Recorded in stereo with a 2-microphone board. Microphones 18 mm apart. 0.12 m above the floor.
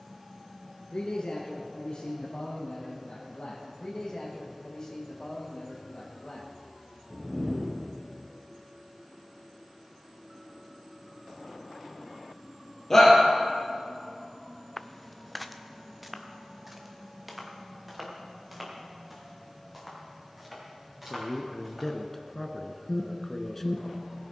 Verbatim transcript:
Three days after, we received the following letter from Doctor Black. Three days after, we received the following letter from Doctor Black. Ah! So we, we didn't property uh, creation.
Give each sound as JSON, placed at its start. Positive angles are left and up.
{"t": 0.9, "sound": "a man speaking", "side_deg": 45, "distance_m": 2.0}
{"t": 3.8, "sound": "a man speaking", "side_deg": 35, "distance_m": 6.0}
{"t": 7.1, "sound": "a whoosh", "side_deg": -20, "distance_m": 2.5}
{"t": 12.9, "sound": "a shout", "side_deg": 25, "distance_m": 3.5}
{"t": 14.8, "sound": "footsteps", "side_deg": 15, "distance_m": 0.6}
{"t": 21.1, "sound": "a man speaking", "side_deg": 15, "distance_m": 1.3}
{"t": 22.9, "sound": "an alarm", "side_deg": 30, "distance_m": 1.0}